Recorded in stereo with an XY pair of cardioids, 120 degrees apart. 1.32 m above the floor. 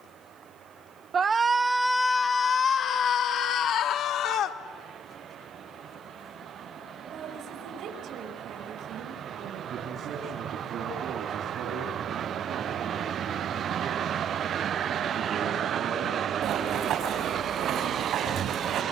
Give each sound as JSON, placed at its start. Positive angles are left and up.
{"t": 1.1, "sound": "a shout", "azimuth_deg": -40, "distance_m": 0.6}
{"t": 7.1, "sound": "a woman speaking", "azimuth_deg": -70, "distance_m": 6.0}
{"t": 9.7, "sound": "a man speaking", "azimuth_deg": -60, "distance_m": 3.5}
{"t": 16.4, "sound": "running footsteps", "azimuth_deg": -70, "distance_m": 4.5}